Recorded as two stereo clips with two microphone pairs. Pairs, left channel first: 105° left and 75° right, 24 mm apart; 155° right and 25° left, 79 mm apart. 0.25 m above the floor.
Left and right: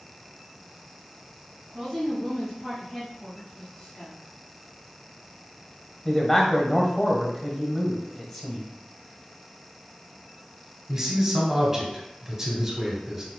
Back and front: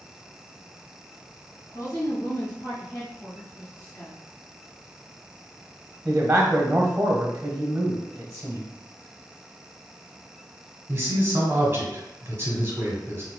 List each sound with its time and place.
1.7 s a woman speaking: 120° right, 2 m; by 4.1 s 165° left, 2.5 m
6.0 s a man speaking: 20° left, 1.2 m
10.9 s a man speaking: 15° right, 1.8 m